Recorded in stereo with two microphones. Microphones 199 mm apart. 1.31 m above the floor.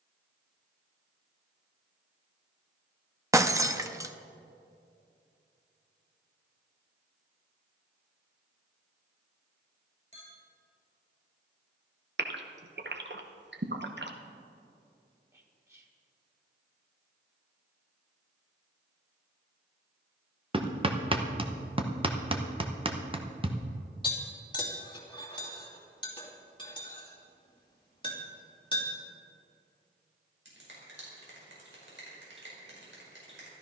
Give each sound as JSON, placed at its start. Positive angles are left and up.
{"t": 3.3, "sound": "breaking glass", "side_deg": -15, "distance_m": 0.7}
{"t": 10.1, "sound": "a clink", "side_deg": -35, "distance_m": 3.5}
{"t": 12.2, "sound": "a gasp", "side_deg": -60, "distance_m": 1.0}
{"t": 15.3, "sound": "whispering", "side_deg": -15, "distance_m": 1.5}
{"t": 20.5, "sound": "hammering", "side_deg": -25, "distance_m": 1.1}
{"t": 24.0, "sound": "tapping", "side_deg": 25, "distance_m": 2.5}
{"t": 30.4, "sound": "a finger snap", "side_deg": -70, "distance_m": 5.0}